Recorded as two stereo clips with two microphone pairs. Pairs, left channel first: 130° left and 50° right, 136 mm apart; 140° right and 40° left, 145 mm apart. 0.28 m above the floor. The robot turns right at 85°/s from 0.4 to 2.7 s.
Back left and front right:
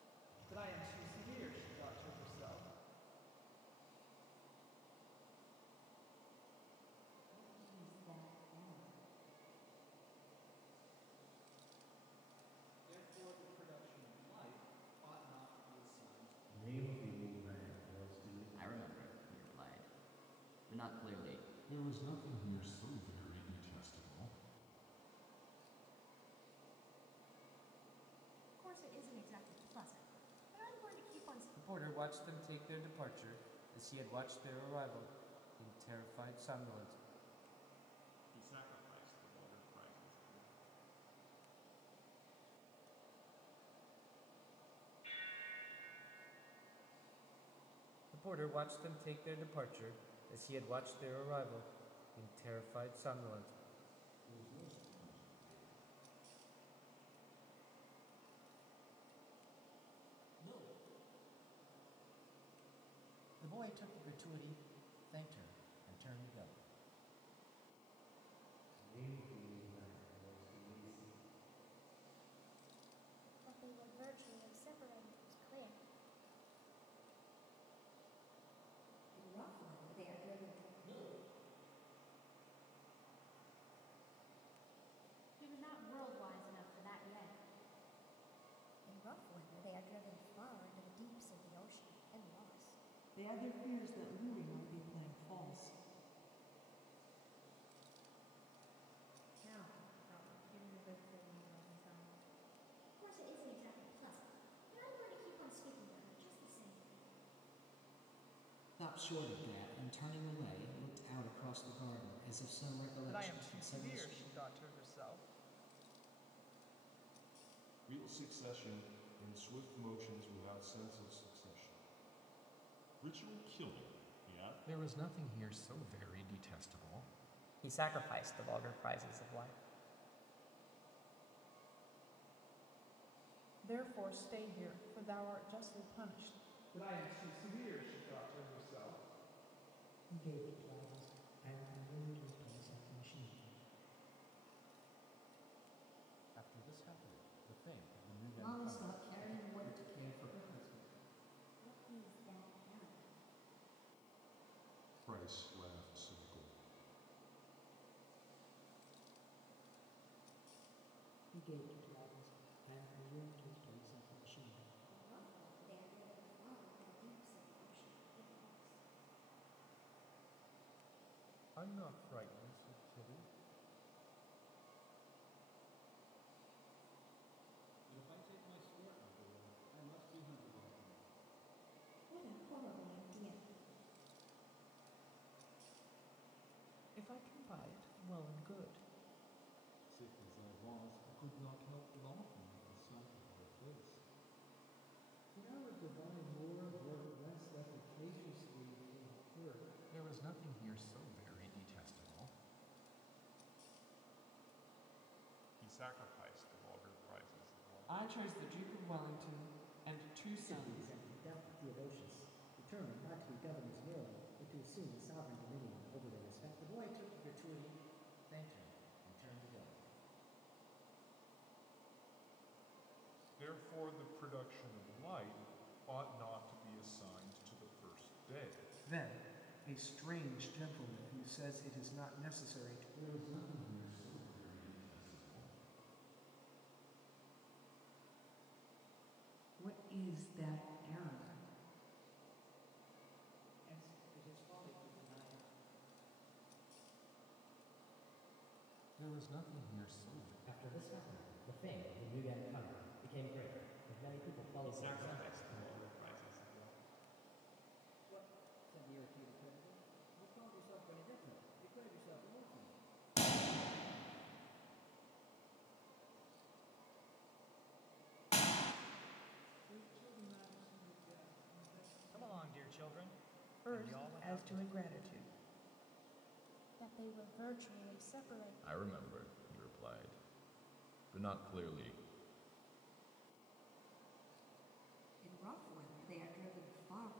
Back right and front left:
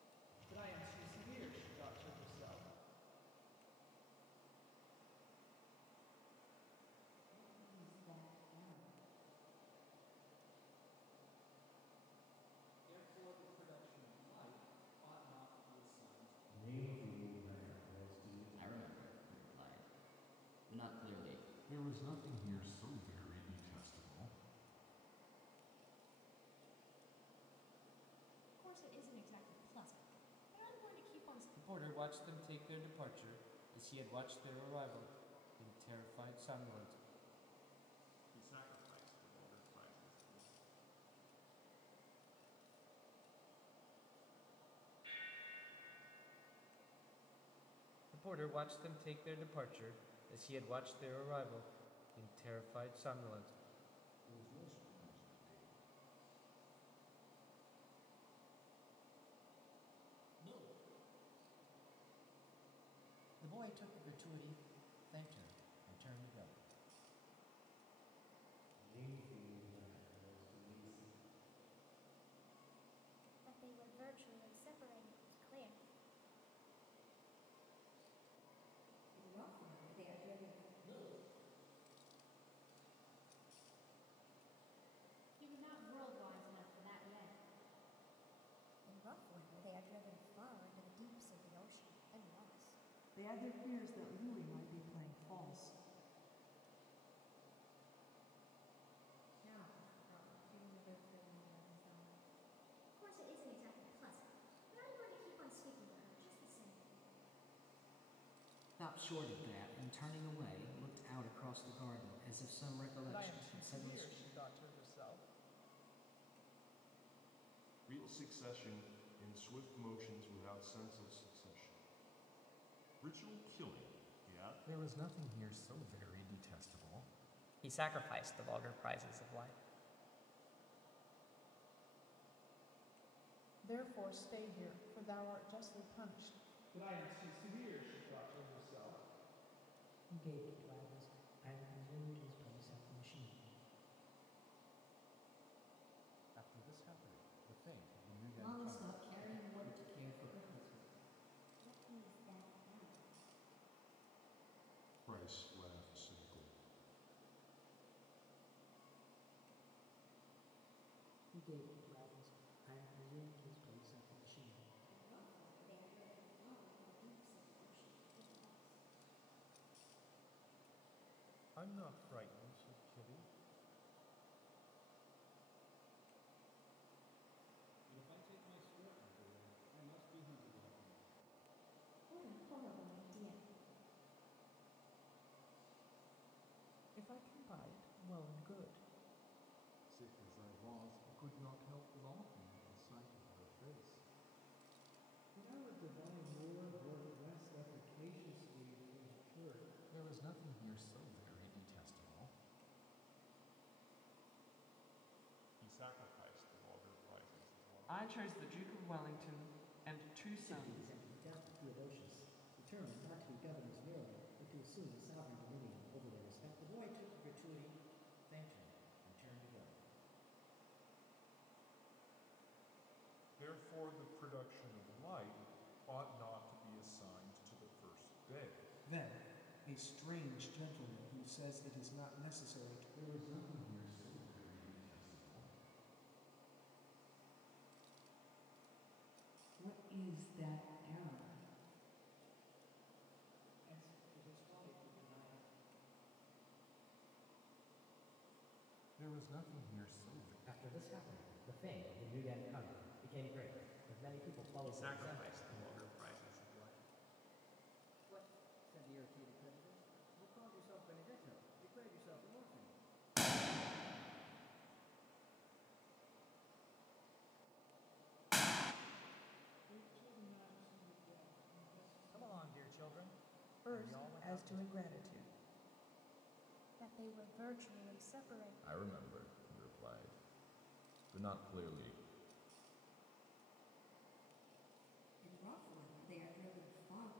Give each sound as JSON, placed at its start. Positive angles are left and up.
{"t": 0.5, "sound": "a woman speaking", "azimuth_deg": -140, "distance_m": 7.5}
{"t": 7.3, "sound": "a woman speaking", "azimuth_deg": -95, "distance_m": 9.5}
{"t": 12.9, "sound": "a man speaking", "azimuth_deg": -95, "distance_m": 6.5}
{"t": 16.5, "sound": "a man speaking", "azimuth_deg": -130, "distance_m": 4.5}
{"t": 18.6, "sound": "a man speaking", "azimuth_deg": 25, "distance_m": 2.5}
{"t": 21.7, "sound": "a man speaking", "azimuth_deg": 145, "distance_m": 2.5}
{"t": 28.6, "sound": "a woman speaking", "azimuth_deg": -120, "distance_m": 2.0}
{"t": 31.6, "sound": "a man speaking", "azimuth_deg": 5, "distance_m": 1.3}
{"t": 38.3, "sound": "a man speaking", "azimuth_deg": -90, "distance_m": 3.0}
{"t": 45.0, "sound": "a bell", "azimuth_deg": 90, "distance_m": 5.5}
{"t": 48.1, "sound": "a man speaking", "azimuth_deg": -30, "distance_m": 1.0}
{"t": 54.3, "sound": "a man speaking", "azimuth_deg": -50, "distance_m": 5.0}
{"t": 60.4, "sound": "a man speaking", "azimuth_deg": 70, "distance_m": 2.0}
{"t": 63.4, "sound": "a man speaking", "azimuth_deg": -5, "distance_m": 1.5}
{"t": 68.8, "sound": "a man speaking", "azimuth_deg": 25, "distance_m": 6.5}
{"t": 73.5, "sound": "a woman speaking", "azimuth_deg": -25, "distance_m": 1.5}
{"t": 79.1, "sound": "a woman speaking", "azimuth_deg": 40, "distance_m": 7.0}
{"t": 80.8, "sound": "a man speaking", "azimuth_deg": -80, "distance_m": 9.0}
{"t": 85.4, "sound": "a woman speaking", "azimuth_deg": 60, "distance_m": 2.5}
{"t": 88.9, "sound": "a woman speaking", "azimuth_deg": 85, "distance_m": 1.4}
{"t": 93.2, "sound": "a woman speaking", "azimuth_deg": 160, "distance_m": 2.5}
{"t": 99.4, "sound": "a woman speaking", "azimuth_deg": -115, "distance_m": 5.0}
{"t": 103.0, "sound": "a woman speaking", "azimuth_deg": -35, "distance_m": 4.5}
{"t": 108.8, "sound": "a man speaking", "azimuth_deg": 145, "distance_m": 3.0}
{"t": 113.1, "sound": "a woman speaking", "azimuth_deg": -140, "distance_m": 1.2}
{"t": 117.9, "sound": "a man speaking", "azimuth_deg": -60, "distance_m": 2.0}
{"t": 123.0, "sound": "a man speaking", "azimuth_deg": -30, "distance_m": 1.8}
{"t": 124.7, "sound": "a man speaking", "azimuth_deg": 30, "distance_m": 1.0}
{"t": 127.6, "sound": "a man speaking", "azimuth_deg": 130, "distance_m": 1.1}
{"t": 133.6, "sound": "a woman speaking", "azimuth_deg": -105, "distance_m": 1.5}
{"t": 136.7, "sound": "a woman speaking", "azimuth_deg": 55, "distance_m": 5.5}
{"t": 140.1, "sound": "a man speaking", "azimuth_deg": 130, "distance_m": 5.0}
{"t": 146.3, "sound": "a man speaking", "azimuth_deg": 90, "distance_m": 1.4}
{"t": 148.4, "sound": "a woman speaking", "azimuth_deg": 75, "distance_m": 2.5}
{"t": 151.6, "sound": "a woman speaking", "azimuth_deg": 55, "distance_m": 5.5}
{"t": 155.1, "sound": "a man speaking", "azimuth_deg": -100, "distance_m": 2.5}
{"t": 161.3, "sound": "a man speaking", "azimuth_deg": 100, "distance_m": 3.5}
{"t": 164.9, "sound": "a woman speaking", "azimuth_deg": -95, "distance_m": 6.5}
{"t": 171.6, "sound": "a man speaking", "azimuth_deg": 150, "distance_m": 1.4}
{"t": 177.9, "sound": "a man speaking", "azimuth_deg": -5, "distance_m": 3.5}
{"t": 182.1, "sound": "a woman speaking", "azimuth_deg": -30, "distance_m": 5.5}
{"t": 187.0, "sound": "a woman speaking", "azimuth_deg": -155, "distance_m": 0.9}
{"t": 189.9, "sound": "a man speaking", "azimuth_deg": 105, "distance_m": 2.5}
{"t": 195.3, "sound": "a man speaking", "azimuth_deg": 70, "distance_m": 5.5}
{"t": 199.9, "sound": "a man speaking", "azimuth_deg": -155, "distance_m": 1.6}
{"t": 205.6, "sound": "a man speaking", "azimuth_deg": 40, "distance_m": 1.5}
{"t": 207.9, "sound": "a woman speaking", "azimuth_deg": -60, "distance_m": 1.8}
{"t": 210.4, "sound": "a man speaking", "azimuth_deg": 20, "distance_m": 4.0}
{"t": 216.6, "sound": "a man speaking", "azimuth_deg": 15, "distance_m": 4.5}
{"t": 223.4, "sound": "a man speaking", "azimuth_deg": -160, "distance_m": 1.5}
{"t": 228.9, "sound": "a man speaking", "azimuth_deg": -150, "distance_m": 2.0}
{"t": 232.9, "sound": "a man speaking", "azimuth_deg": -40, "distance_m": 6.0}
{"t": 239.6, "sound": "a woman speaking", "azimuth_deg": 40, "distance_m": 3.5}
{"t": 243.6, "sound": "a man speaking", "azimuth_deg": 45, "distance_m": 7.5}
{"t": 249.0, "sound": "a man speaking", "azimuth_deg": 155, "distance_m": 1.8}
{"t": 250.4, "sound": "a man speaking", "azimuth_deg": 130, "distance_m": 5.5}
{"t": 254.7, "sound": "a man speaking", "azimuth_deg": 130, "distance_m": 4.0}
{"t": 258.1, "sound": "a man speaking", "azimuth_deg": 125, "distance_m": 3.5}
{"t": 263.2, "sound": "a pop", "azimuth_deg": 130, "distance_m": 0.9}
{"t": 269.7, "sound": "a woman speaking", "azimuth_deg": -105, "distance_m": 4.0}
{"t": 272.1, "sound": "a man speaking", "azimuth_deg": -130, "distance_m": 1.1}
{"t": 273.6, "sound": "a woman speaking", "azimuth_deg": -165, "distance_m": 1.3}
{"t": 276.8, "sound": "a woman speaking", "azimuth_deg": 95, "distance_m": 1.3}
{"t": 278.6, "sound": "a man speaking", "azimuth_deg": 35, "distance_m": 1.0}
{"t": 285.2, "sound": "a woman speaking", "azimuth_deg": -135, "distance_m": 3.0}